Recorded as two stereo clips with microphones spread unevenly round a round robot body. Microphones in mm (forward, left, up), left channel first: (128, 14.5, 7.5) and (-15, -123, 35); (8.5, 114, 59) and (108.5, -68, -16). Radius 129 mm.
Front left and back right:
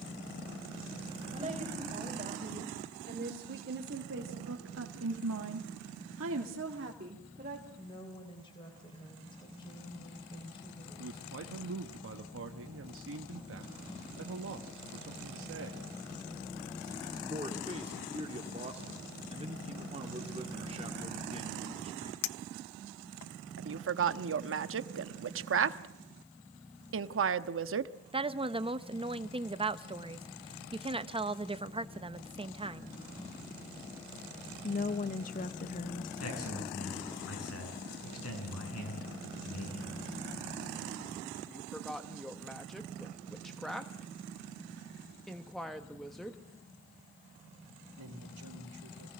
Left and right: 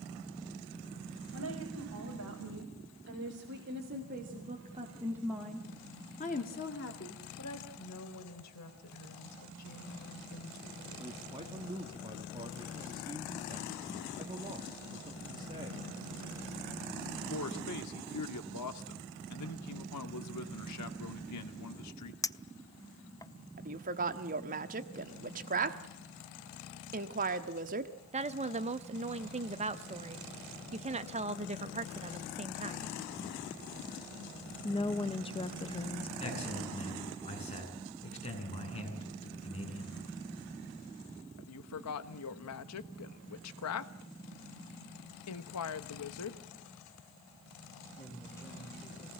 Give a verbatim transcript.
When I get to all about you, and your sweet innocent face looked up into mine, I am so happy. But as no one interrupted her, Jane came to her. I was quite unmoved by the parting and seemed content, at a loss for something to say. Dora's face appeared to have lost him, and then he came upon Elizabeth and her chaperone again in the street. Have you forgotten your magic and witchcraft? Inquired the wizard. That is one of the most annoying things about stories. You cannot tell all the different parts of them at the same time. No one interrupted her. Excellent, I said, extending my hand to me. Have you forgotten your magic and witchcraft? Inquired the wizard.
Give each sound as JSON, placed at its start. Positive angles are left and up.
{"t": 1.3, "sound": "a woman speaking", "azimuth_deg": -75, "distance_m": 5.5}
{"t": 7.8, "sound": "a woman speaking", "azimuth_deg": 115, "distance_m": 3.5}
{"t": 11.0, "sound": "a man speaking", "azimuth_deg": -120, "distance_m": 1.5}
{"t": 17.3, "sound": "a man speaking", "azimuth_deg": 155, "distance_m": 1.9}
{"t": 22.2, "sound": "a clink", "azimuth_deg": 45, "distance_m": 0.7}
{"t": 23.6, "sound": "a woman speaking", "azimuth_deg": -115, "distance_m": 1.2}
{"t": 28.1, "sound": "a woman speaking", "azimuth_deg": -70, "distance_m": 1.3}
{"t": 34.6, "sound": "a woman speaking", "azimuth_deg": 40, "distance_m": 0.7}
{"t": 36.2, "sound": "a man speaking", "azimuth_deg": 60, "distance_m": 8.5}
{"t": 41.4, "sound": "a woman speaking", "azimuth_deg": 125, "distance_m": 1.4}
{"t": 48.0, "sound": "a man speaking", "azimuth_deg": -155, "distance_m": 4.0}